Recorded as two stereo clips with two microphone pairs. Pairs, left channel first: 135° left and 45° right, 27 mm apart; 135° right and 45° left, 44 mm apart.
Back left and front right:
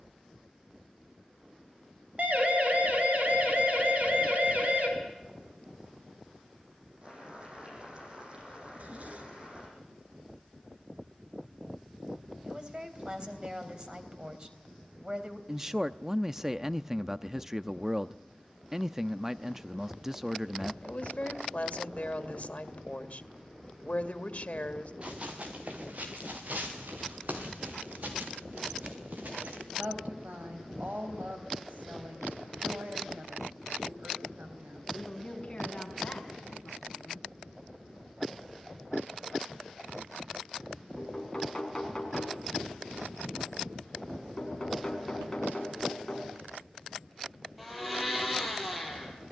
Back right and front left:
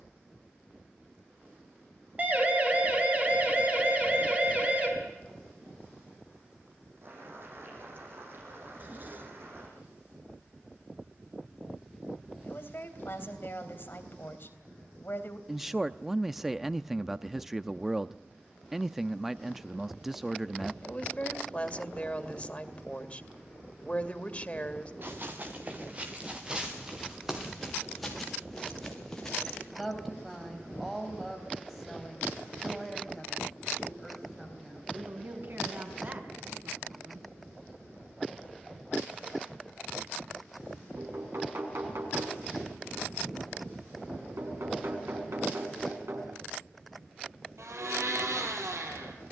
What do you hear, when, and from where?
2.2 s a siren: 15° right, 4.5 m; by 4.9 s 20° right, 6 m
7.0 s boiling: 10° left, 9.5 m
8.7 s a zipper: 5° right, 3 m
12.4 s a woman speaking: 100° right, 3.5 m
15.5 s a man speaking: 20° right, 0.6 m
20.8 s a woman speaking: 165° left, 1.9 m
25.0 s running footsteps: straight ahead, 4 m; by 29.6 s 60° right, 8 m
29.7 s a woman speaking: 40° right, 4 m
34.9 s a woman speaking: 75° left, 5 m
41.0 s knocking: 60° left, 5 m
47.6 s a blender: 40° left, 4.5 m